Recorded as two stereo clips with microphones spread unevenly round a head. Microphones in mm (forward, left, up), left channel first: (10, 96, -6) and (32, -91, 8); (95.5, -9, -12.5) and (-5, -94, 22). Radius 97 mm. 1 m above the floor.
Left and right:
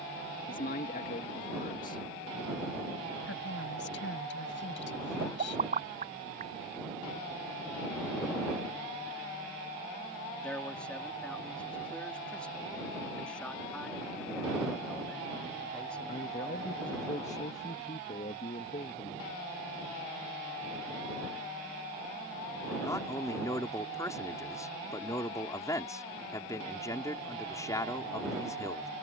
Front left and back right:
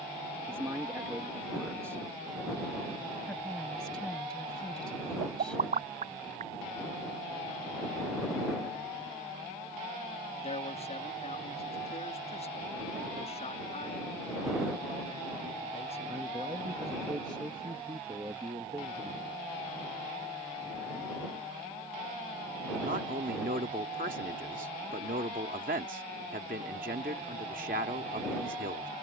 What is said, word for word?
His mind echoed with words. Her palms turned to a fugitive flush. There were seven fountains as clear as crystal, they shot high and I'm glad because it takes so few people of the intelligence. Not only notable personages, but notable events have been engendered under the shadow of these hills.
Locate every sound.
0.5 s a man speaking: 140° left
3.3 s a woman speaking: 130° left
5.2 s a pop: 135° right
10.4 s a man speaking: 15° left
16.1 s a man speaking: 150° left
22.8 s a man speaking: 170° left